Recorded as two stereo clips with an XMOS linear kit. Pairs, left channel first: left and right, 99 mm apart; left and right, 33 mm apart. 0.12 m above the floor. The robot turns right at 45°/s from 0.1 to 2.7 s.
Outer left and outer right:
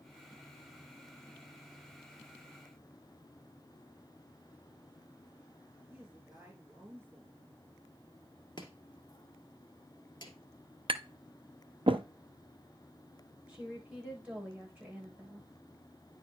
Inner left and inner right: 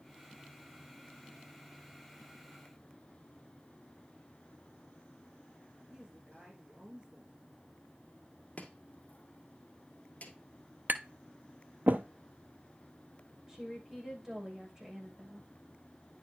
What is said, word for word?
He is the guy who owns them. She repeated dully after Annabelle.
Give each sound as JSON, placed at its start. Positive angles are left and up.
{"t": 5.9, "sound": "a woman speaking", "side_deg": -20, "distance_m": 6.0}
{"t": 8.6, "sound": "chopping", "side_deg": 50, "distance_m": 2.0}
{"t": 10.9, "sound": "tapping", "side_deg": -65, "distance_m": 0.7}
{"t": 13.5, "sound": "a woman speaking", "side_deg": -15, "distance_m": 8.0}